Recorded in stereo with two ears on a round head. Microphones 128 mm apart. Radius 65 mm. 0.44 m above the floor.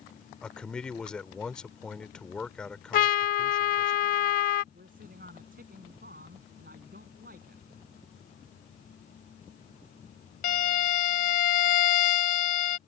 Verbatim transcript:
A committee was at once appointed to work out a constitution for... We're sitting on a ticking bomb, and I don't like it.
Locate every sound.
0.4 s a man speaking: 5° left (ahead or behind)
2.9 s a trumpet: 70° left (ahead or behind)
4.7 s a man speaking: 70° right (ahead or behind)
10.4 s a violin: 60° left (ahead or behind)